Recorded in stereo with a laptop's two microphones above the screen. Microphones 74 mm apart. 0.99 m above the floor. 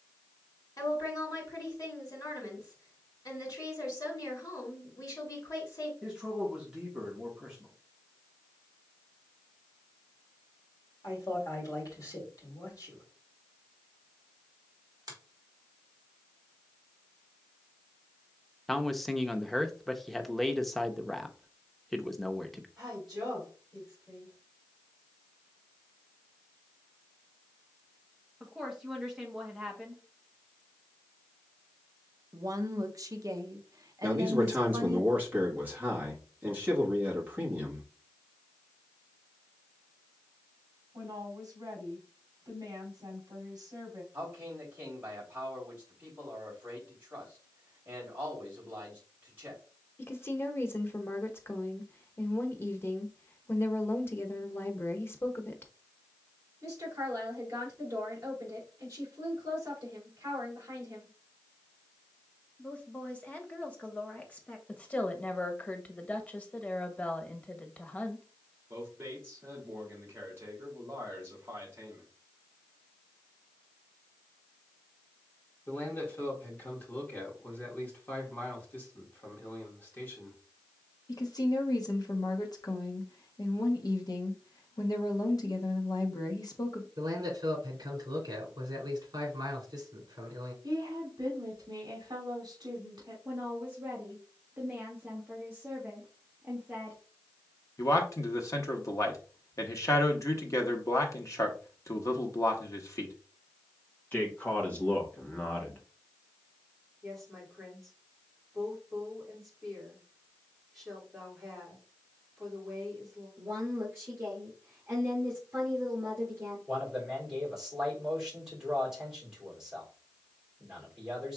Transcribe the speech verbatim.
I will bring all my pretty things and ornaments, and the trees are so near home, we shall be quite safe. His trouble was deeper and more personal. I thought I'd like to sit and watch you. John was singing on the hearth, but he had laid aside the wrap. It was nowhere to be. By Jove, he exclaimed. Of course, you understand what had happened. One look she gave. Now these were times when the war spirit was high and chivalry at a premium. When all was ready, the man sent for his servant. How came the king by a power which the people are afraid to trust and always obliged to check? He could see no reason for Margaret's going, and one evening, when they were alone together in the library, he spoke of it. Mister Carlyle had gone to the door and opened it, and she flew close up to him, cowering behind him. Both boys and girls galore, I expect. But still, it never occurred to the Duchess that Arabella intended to hunt. Both Bates and Morgan the caretaker were liars of high attainment. The land that Philip had come to look at was at least five miles distant from Ilion Station. He could see no reason for Margaret's going, and one evening, when they were alone together in the library, he spoke of... The land that Philip had come to look at was at least five miles distant from Ilion. He had been with me, a fellow student, and when all was ready, the man sent for his servant, and said... He walked into the center of the light, and his shadow drew together black and sharp to a little blot at his feet. Jake caught his look and nodded. Yes, my prince, both bow and spear shalt thou have, for the way is long. One look she gave, and then this funny little mother began. One of the men gave a slight motion to draw attention to himself. None of the others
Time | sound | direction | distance
0.8 | a woman speaking | 55° left (ahead or behind) | 2.5 m
6.0 | a man speaking | 10° right (ahead or behind) | 1.1 m
11.0 | a man speaking | 50° left (ahead or behind) | 2 m
15.1 | a finger snap | 55° right (ahead or behind) | 1.5 m
18.7 | a man speaking | centre (ahead or behind) | 0.7 m
22.8 | a woman speaking | 10° right (ahead or behind) | 3 m
28.4 | a woman speaking | 10° right (ahead or behind) | 1.1 m
32.3 | a woman speaking | 55° right (ahead or behind) | 0.7 m
34.0 | a man speaking | 25° right (ahead or behind) | 1.4 m
40.9 | a woman speaking | 55° right (ahead or behind) | 3.5 m
44.1 | a man speaking | 30° right (ahead or behind) | 3 m
50.0 | a woman speaking | 35° left (ahead or behind) | 0.9 m
56.6 | a woman speaking | 40° right (ahead or behind) | 3 m
62.6 | a woman speaking | 20° left (ahead or behind) | 0.9 m
64.7 | a woman speaking | 20° left (ahead or behind) | 1.1 m
68.7 | a man speaking | 35° right (ahead or behind) | 2.5 m
75.7 | a man speaking | 25° left (ahead or behind) | 1.8 m
81.1 | a woman speaking | 60° left (ahead or behind) | 1.0 m
87.0 | a man speaking | 60° right (ahead or behind) | 3 m
90.6 | a woman speaking | 60° right (ahead or behind) | 2.5 m
93.2 | a woman speaking | 25° right (ahead or behind) | 1.2 m
97.8 | a man speaking | 45° left (ahead or behind) | 1.0 m
104.1 | a man speaking | 25° left (ahead or behind) | 1.2 m
107.0 | a woman speaking | centre (ahead or behind) | 2.5 m
113.4 | a woman speaking | 35° right (ahead or behind) | 3 m
116.7 | a man speaking | 10° right (ahead or behind) | 3 m